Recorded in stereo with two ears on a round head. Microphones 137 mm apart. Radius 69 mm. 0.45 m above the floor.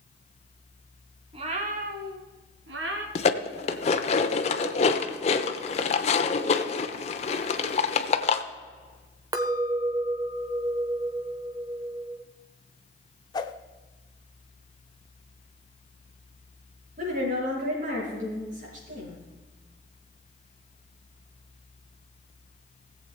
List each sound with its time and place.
1.3 s a cat meowing: 35° right (ahead or behind), 1.5 m; by 3.0 s 85° right, 2 m
3.1 s dishes clattering: 40° left (ahead or behind), 0.9 m
9.3 s a clink: 25° right (ahead or behind), 0.9 m
13.3 s a whoosh: 25° left (ahead or behind), 0.9 m
17.0 s a woman speaking: 50° right (ahead or behind), 6 m